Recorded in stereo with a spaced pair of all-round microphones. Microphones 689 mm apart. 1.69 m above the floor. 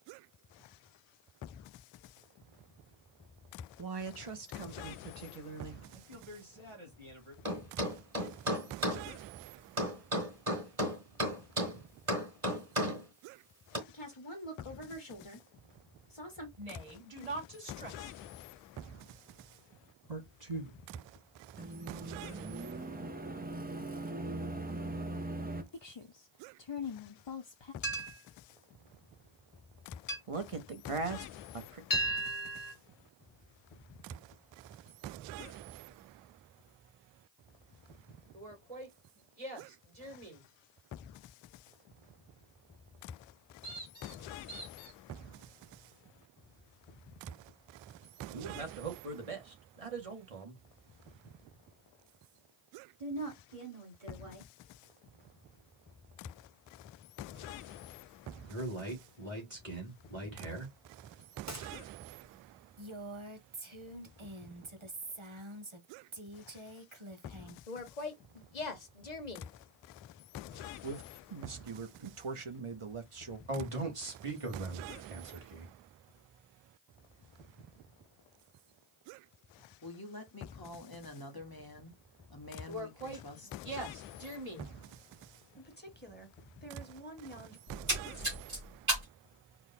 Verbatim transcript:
Why a trust company particularly? I feel very sad as the anniversary. Cast one look over her shoulder. Saw some. Nay, do not distract. Part two. Pictures, turning on false paths. Look at the grass. You are quite, yes, dear me. You have to hope for the best. That is all, Tom. Do not be annoyed, dear wife. You're light, light skin, light hair. You're tuned in to the sounds of D J Cliffhanger. You are quite, yes, dear me. With muscular contortion made the left shoulder. Oh, don't speak of them, answered he. Will you let me call in another man? A man you are we quite, can trust? Yes, dear me. In particular, there is one young...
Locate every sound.
3.8 s a woman speaking: 30° right (ahead or behind), 0.6 m; by 5.8 s 75° right (ahead or behind), 1.9 m
5.9 s a man speaking: 45° right (ahead or behind), 2.5 m
7.5 s a thud: 55° right (ahead or behind), 3 m
13.9 s a woman speaking: 45° left (ahead or behind), 1.2 m
16.6 s a woman speaking: 65° right (ahead or behind), 3 m
20.1 s a man speaking: 75° right (ahead or behind), 2.5 m
21.6 s a microwave: 15° right (ahead or behind), 0.6 m
25.7 s a woman speaking: 45° left (ahead or behind), 0.5 m
27.8 s a clink: 60° left (ahead or behind), 1.4 m
30.3 s a man speaking: 55° right (ahead or behind), 0.9 m
31.9 s a bell: 60° left (ahead or behind), 1.2 m
38.3 s a woman speaking: 60° right (ahead or behind), 2.5 m
43.6 s a squeak: 60° right (ahead or behind), 3 m
48.3 s a man speaking: 55° right (ahead or behind), 1.3 m
53.0 s a woman speaking: 60° right (ahead or behind), 2 m
58.5 s a man speaking: 50° right (ahead or behind), 2.5 m
61.5 s a gunshot: 25° right (ahead or behind), 1.1 m
62.8 s a woman speaking: 45° right (ahead or behind), 1.1 m
67.7 s a woman speaking: 90° left, 1.1 m
70.8 s a man speaking: 50° right (ahead or behind), 0.8 m
73.5 s a man speaking: 50° right (ahead or behind), 1.4 m
79.8 s a woman speaking: 35° left (ahead or behind), 1.1 m
82.7 s a woman speaking: 65° right (ahead or behind), 1.8 m
85.6 s a woman speaking: 15° left (ahead or behind), 1.3 m
87.7 s a splash: 40° right (ahead or behind), 2.5 m